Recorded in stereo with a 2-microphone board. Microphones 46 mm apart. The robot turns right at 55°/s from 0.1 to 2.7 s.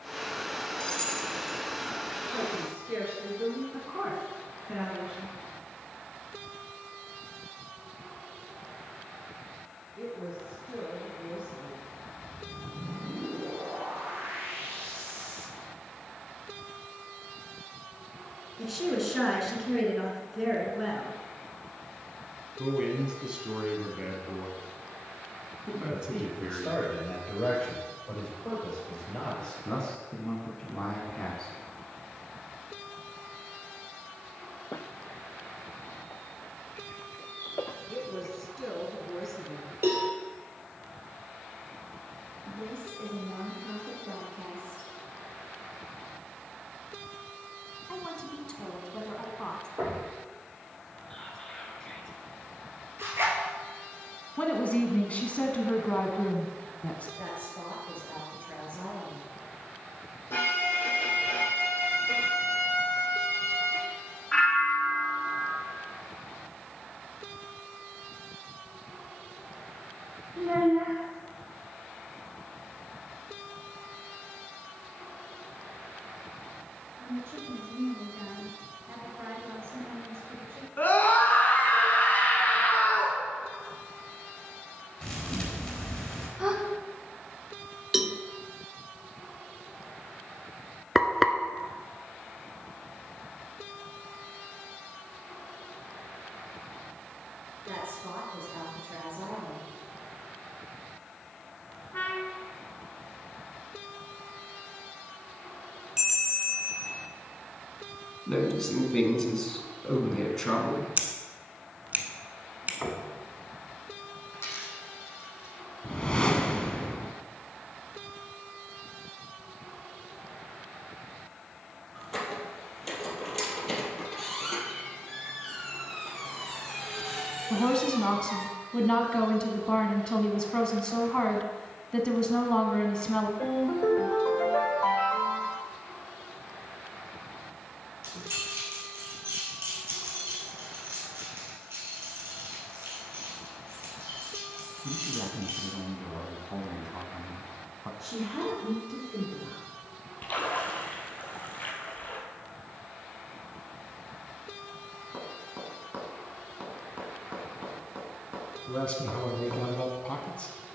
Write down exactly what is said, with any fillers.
What we scarcely believe. Of course. Federation. It withstood listening. If she was shy, she carried it off very well. Who ends the story of a bad boy? That's a good started in that direction, but his purpose was not as thus the month of July passed. It was still glistening. This is a non-profit broadcast. I want to be told whether I ought. When it was evening, she said to her bridegroom, That, that spot is Alcatraz Island. When the chicken's nearly done, have the bride rub some onions for the chicken. That spot is Alcatraz Island. Noticing things is only a trouble. The horses and oxen would not go into the barn until he was frozen so hard that there was no longer any smell of it. Didn't she reckon she was only delighted home and talk on him? But she had a week to think about it. You asked me how I made out about the pockets?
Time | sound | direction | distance
0.8 | keys jangling | 25° left (ahead or behind) | 1.1 m
2.3 | a woman speaking | 60° right (ahead or behind) | 3 m
3.7 | a woman speaking | 20° right (ahead or behind) | 1.5 m
10.0 | a woman speaking | 20° right (ahead or behind) | 1.8 m
11.9 | a whoosh | 65° right (ahead or behind) | 5 m
18.6 | a woman speaking | centre (ahead or behind) | 2 m
22.6 | a man speaking | 20° right (ahead or behind) | 1.2 m
25.9 | a man speaking | 20° left (ahead or behind) | 4 m
29.6 | a man speaking | 15° left (ahead or behind) | 1.5 m
34.7 | a squeak | 60° left (ahead or behind) | 0.6 m
37.9 | a woman speaking | 5° left (ahead or behind) | 2 m
39.8 | a cowbell | 70° right (ahead or behind) | 2.5 m
42.5 | a woman speaking | 55° right (ahead or behind) | 5 m
47.9 | a woman speaking | 20° left (ahead or behind) | 1.3 m
49.8 | knocking | 75° right (ahead or behind) | 3.5 m
51.1 | whispering | 15° left (ahead or behind) | 2.5 m
53.0 | a zipper | 70° right (ahead or behind) | 2.5 m
54.4 | a woman speaking | 35° left (ahead or behind) | 1.3 m
57.2 | a woman speaking | 50° right (ahead or behind) | 3 m
60.3 | a violin | 65° left (ahead or behind) | 3 m
64.3 | a bell | 10° left (ahead or behind) | 2 m
70.4 | a child speaking | 40° right (ahead or behind) | 0.8 m
77.0 | a woman speaking | 65° right (ahead or behind) | 3.5 m
80.8 | a scream | 45° left (ahead or behind) | 2.5 m
85.0 | a thud | 15° left (ahead or behind) | 4 m
86.4 | a gasp | 20° right (ahead or behind) | 1.1 m
87.9 | a cowbell | 10° right (ahead or behind) | 0.6 m
91.0 | frying | 5° right (ahead or behind) | 0.7 m
97.7 | a woman speaking | 50° right (ahead or behind) | 3 m
101.9 | a trumpet | 45° left (ahead or behind) | 1.3 m
106.0 | a bell | 15° right (ahead or behind) | 3 m
108.3 | a man speaking | 10° left (ahead or behind) | 1.7 m
111.0 | scissors | 40° right (ahead or behind) | 0.9 m
112.8 | knocking | 5° right (ahead or behind) | 1.3 m
114.3 | a dropped coin | 75° left (ahead or behind) | 2.5 m
115.8 | a whoosh | 25° left (ahead or behind) | 0.8 m
122.0 | a squeak | 5° left (ahead or behind) | 2 m
127.5 | a woman speaking | 20° left (ahead or behind) | 1.1 m
133.4 | a ringtone | 75° left (ahead or behind) | 4.5 m
138.0 | keys jangling | 70° right (ahead or behind) | 3 m
144.8 | a man speaking | 10° right (ahead or behind) | 1.2 m
148.0 | a woman speaking | 5° right (ahead or behind) | 5 m
150.2 | a splash | 45° left (ahead or behind) | 1.6 m
155.1 | tapping | 45° right (ahead or behind) | 2.0 m
158.7 | a man speaking | 30° left (ahead or behind) | 1.3 m